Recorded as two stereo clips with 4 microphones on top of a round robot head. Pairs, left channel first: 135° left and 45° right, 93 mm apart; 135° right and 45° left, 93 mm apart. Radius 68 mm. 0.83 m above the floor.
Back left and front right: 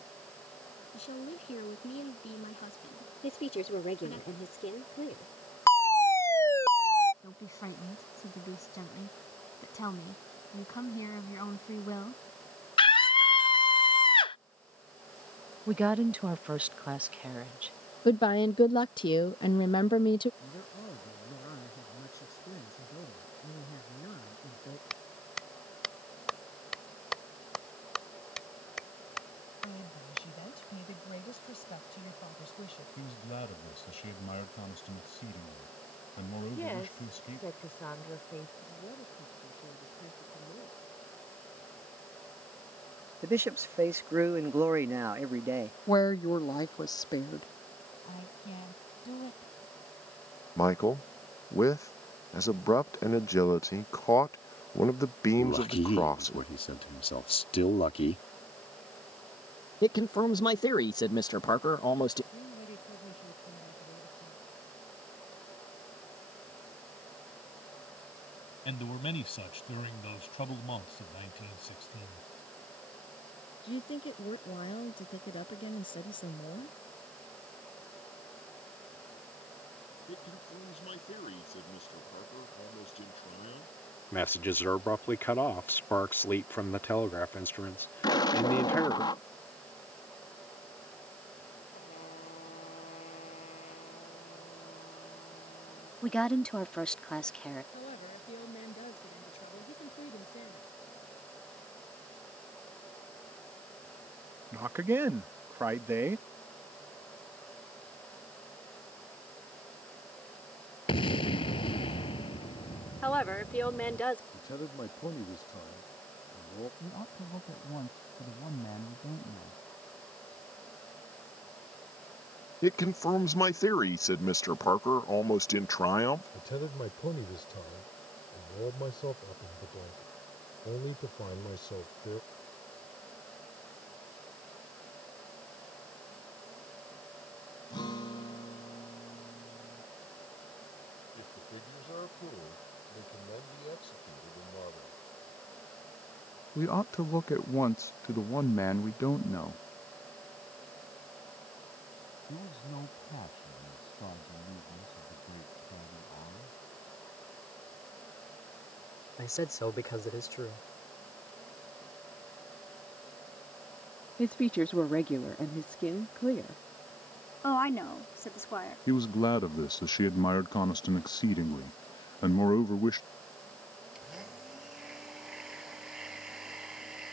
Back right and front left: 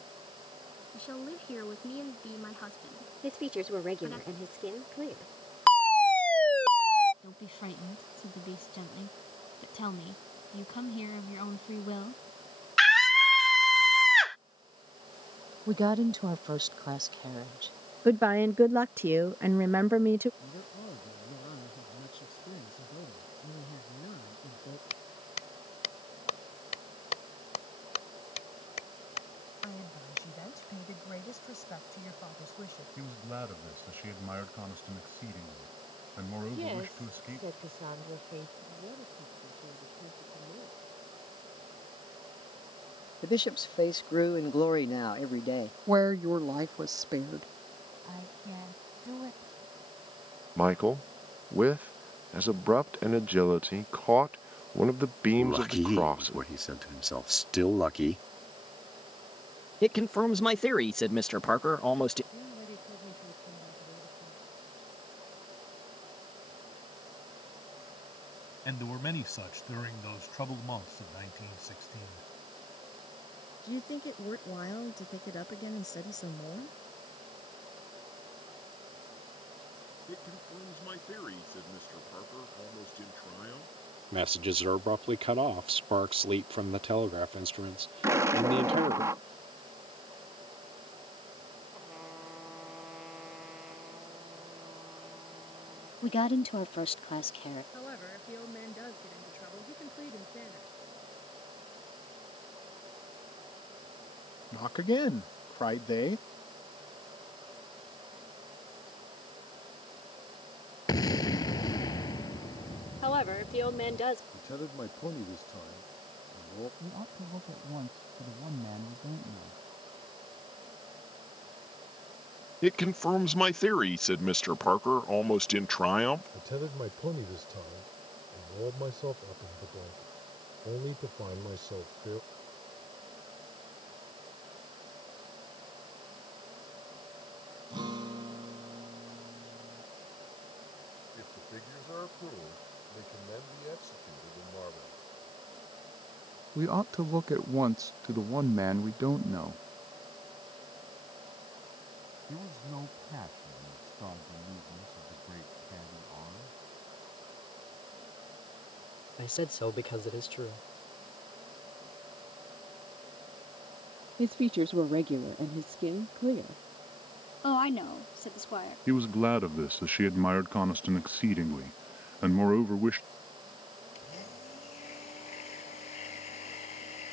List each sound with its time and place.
0.9 s a woman speaking: 150° left
3.2 s a woman speaking: 125° left
5.7 s a fire alarm: 160° left
7.2 s a woman speaking: 165° right
12.8 s a scream: 135° left
15.7 s a woman speaking: 30° left
18.1 s a woman speaking: 110° left
20.4 s a man speaking: 170° right
24.9 s a clap: 140° right
29.6 s a woman speaking: 165° left
33.0 s a man speaking: 115° left
36.5 s a woman speaking: 65° left
38.6 s a woman speaking: 85° left
43.2 s a man speaking: 105° right
45.9 s a woman speaking: 90° left
48.0 s a woman speaking: 105° left
50.6 s a man speaking: 105° left
55.4 s a man speaking: 130° left
59.8 s a man speaking: 140° left
62.3 s a woman speaking: 165° left
68.7 s a man speaking: 165° left
73.6 s a woman speaking: 170° left
80.1 s a man speaking: 155° left
84.1 s a man speaking: 65° left
88.0 s an explosion: 100° left
91.7 s a trumpet: 130° left
96.0 s a woman speaking: 145° right
97.7 s a woman speaking: 155° left
104.5 s a man speaking: 105° right
110.9 s an explosion: 170° left
113.0 s a woman speaking: 150° right
114.3 s a man speaking: 175° left
116.8 s a man speaking: 85° left
122.6 s a man speaking: 145° left
126.3 s a man speaking: 90° left
137.7 s a guitar: 90° left
141.1 s a man speaking: 165° left
146.6 s a man speaking: 85° left
152.3 s a man speaking: 100° left
159.2 s a man speaking: 170° right
164.2 s a woman speaking: 60° left
167.4 s a woman speaking: 160° right
168.9 s a man speaking: 115° left
173.9 s a blender: 125° right